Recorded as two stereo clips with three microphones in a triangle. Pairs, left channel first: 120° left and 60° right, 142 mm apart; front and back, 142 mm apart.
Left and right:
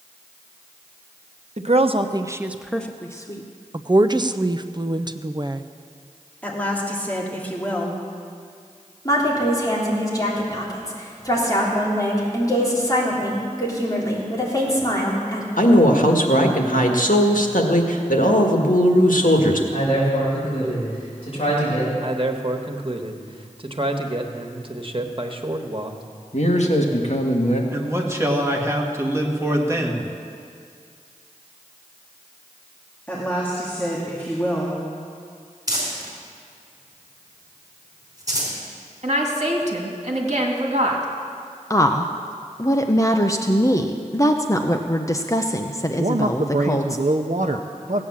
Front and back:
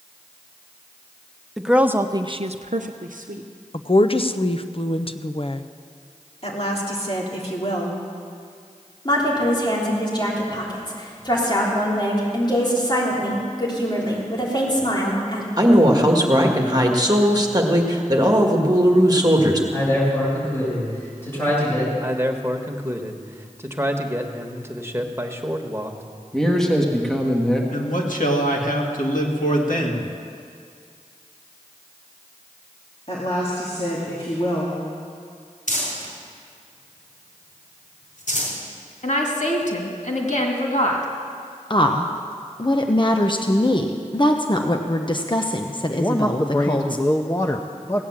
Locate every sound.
1.6 s a woman speaking: 90° right, 0.8 m; by 3.4 s straight behind, 0.9 m
3.7 s a woman speaking: 20° right, 0.6 m
6.4 s a woman speaking: 40° left, 2.5 m
9.1 s a woman speaking: 55° left, 3.5 m
15.6 s a woman speaking: 120° left, 1.6 m
19.7 s a man speaking: 75° left, 6.5 m
22.0 s a man speaking: 105° right, 1.2 m
26.3 s a man speaking: 85° left, 1.6 m
27.7 s a man speaking: 10° left, 1.9 m
33.1 s a woman speaking: 45° left, 1.9 m
35.7 s crumpling: straight ahead, 4 m
39.0 s a woman speaking: 25° right, 2.5 m
41.7 s a woman speaking: 50° left, 0.6 m
46.0 s a man speaking: 65° right, 0.7 m